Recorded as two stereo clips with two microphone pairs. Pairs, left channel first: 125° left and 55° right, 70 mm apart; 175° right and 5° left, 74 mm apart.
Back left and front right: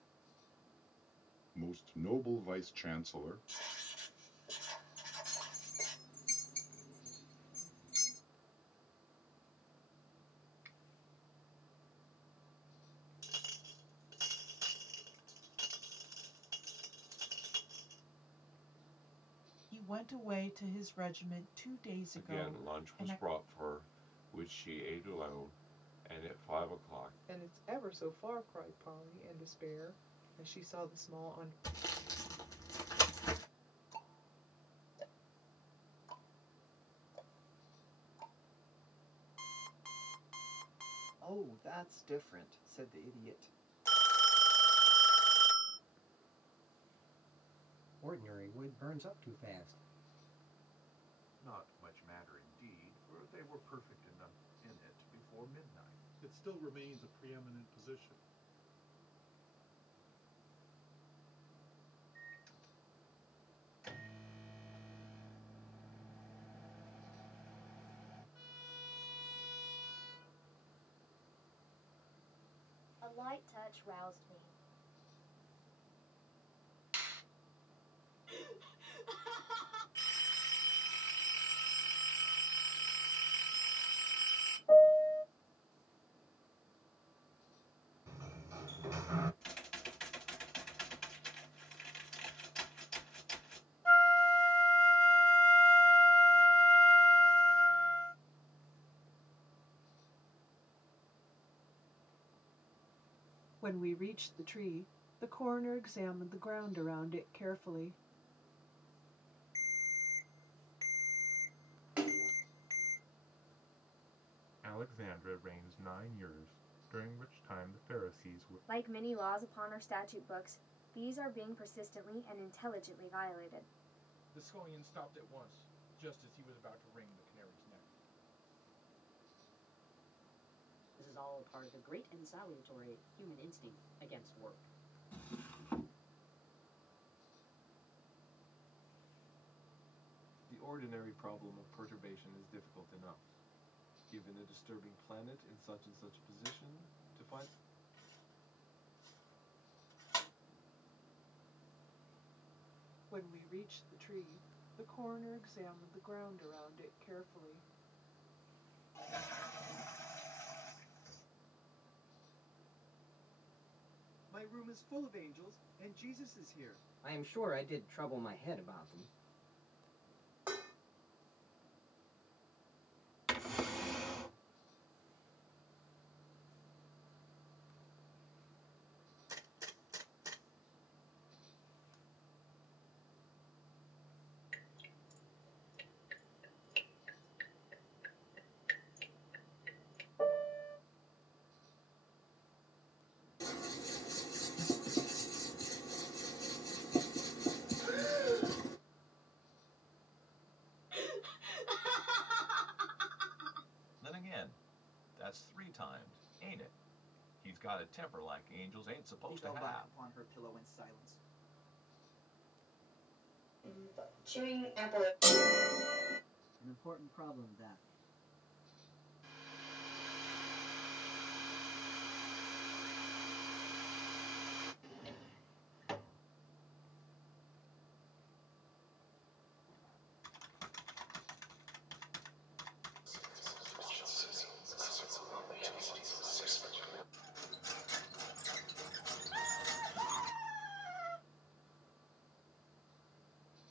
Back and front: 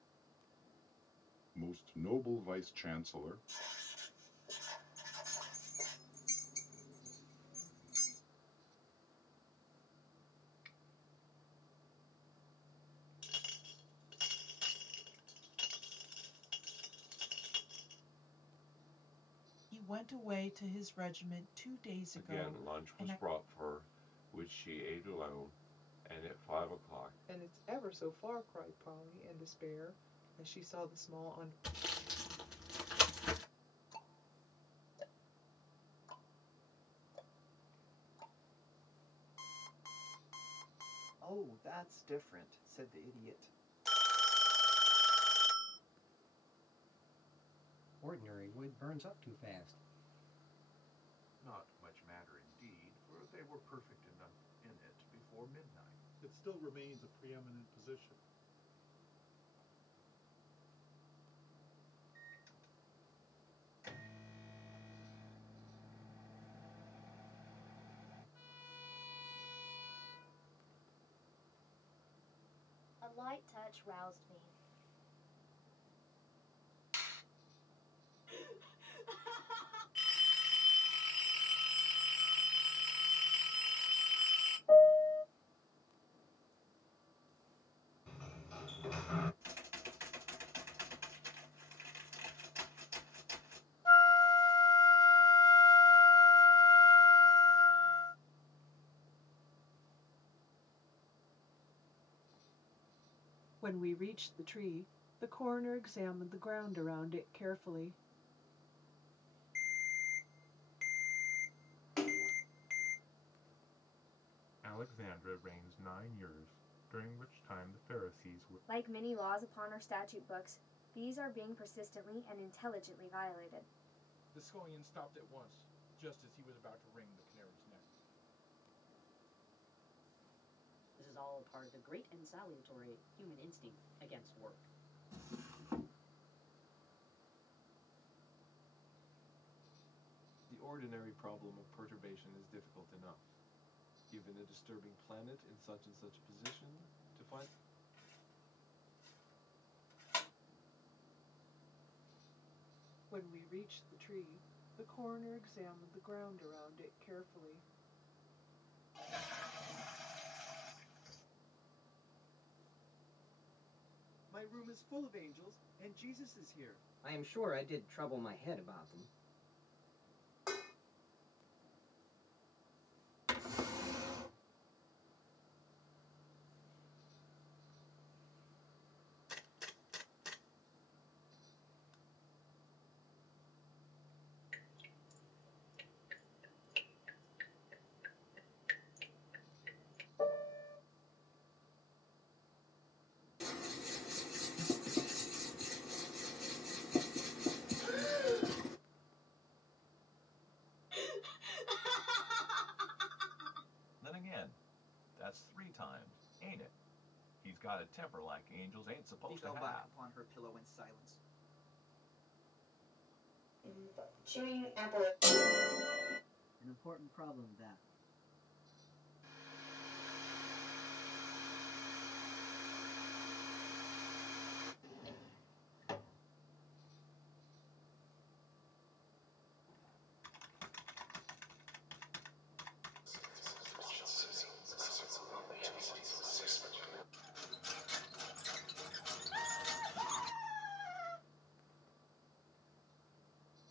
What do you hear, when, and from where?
1.6 s a man speaking: 60° left, 1.0 m
3.5 s writing: 20° left, 1.5 m
5.0 s a bell: straight behind, 0.9 m
10.7 s a finger snap: 65° right, 0.8 m
13.2 s a clink: 75° right, 0.7 m
19.7 s a woman speaking: 100° left, 1.1 m
22.2 s a man speaking: 155° right, 1.0 m
27.3 s a woman speaking: 55° right, 0.9 m
31.6 s sawing: 90° left, 1.0 m
33.9 s ticking: 160° left, 0.8 m
39.4 s an alarm clock: 165° right, 0.7 m
41.2 s a woman speaking: straight ahead, 1.1 m
43.9 s a phone ringing: 105° left, 0.6 m
48.0 s a man speaking: 65° right, 1.1 m
51.4 s a man speaking: 105° left, 1.7 m
56.2 s a man speaking: 150° right, 1.5 m
62.1 s a microwave: 50° left, 1.3 m
68.3 s a violin: 50° left, 1.7 m
73.0 s a woman speaking: 145° left, 1.8 m
76.9 s a finger snap: 15° right, 0.7 m
78.3 s laughter: 25° left, 1.1 m
80.0 s a phone ringing: 90° left, 1.0 m
84.7 s a piano: 120° left, 0.7 m
88.1 s a sliding door: 100° right, 0.6 m
89.4 s typing on a keyboard: 50° left, 0.8 m
93.8 s a flute: 170° right, 0.6 m
103.6 s a woman speaking: 85° left, 1.3 m
109.5 s a ringtone: 95° left, 1.4 m
112.0 s a splash: 105° right, 1.0 m
114.6 s a man speaking: 120° right, 1.0 m
118.7 s a woman speaking: 155° left, 1.3 m
124.3 s a man speaking: 70° right, 1.5 m
131.0 s a woman speaking: 140° left, 1.2 m
135.1 s a drawer: 55° left, 0.7 m
140.5 s a man speaking: 120° left, 1.3 m
146.4 s a squeak: 135° left, 1.5 m
153.1 s a woman speaking: 150° left, 1.4 m
158.9 s a toilet flushing: 95° left, 0.6 m
164.3 s a man speaking: 165° left, 1.6 m
167.0 s a man speaking: 135° left, 1.1 m
170.5 s dishes clattering: 70° right, 0.7 m
173.3 s a drawer: 40° left, 0.8 m
179.3 s a gunshot: 80° right, 0.6 m
184.5 s dripping: 80° left, 1.5 m
190.2 s a piano: 175° right, 0.5 m
193.4 s scissors: 90° left, 1.1 m
197.8 s breathing: 75° right, 0.8 m
200.9 s laughter: 100° right, 1.1 m
204.0 s a man speaking: straight behind, 1.1 m
209.3 s a man speaking: 100° left, 1.5 m
213.6 s chewing: 50° left, 1.6 m
215.2 s a chime: 55° left, 1.2 m
216.6 s a man speaking: 150° left, 1.8 m
219.2 s a hair dryer: 30° left, 1.0 m
224.8 s a drawer: 155° right, 0.5 m
229.7 s typing on a keyboard: 135° left, 0.8 m
233.1 s whispering: 15° right, 0.9 m
237.1 s cutlery clinking: 95° left, 1.6 m
239.3 s laughter: 100° right, 0.9 m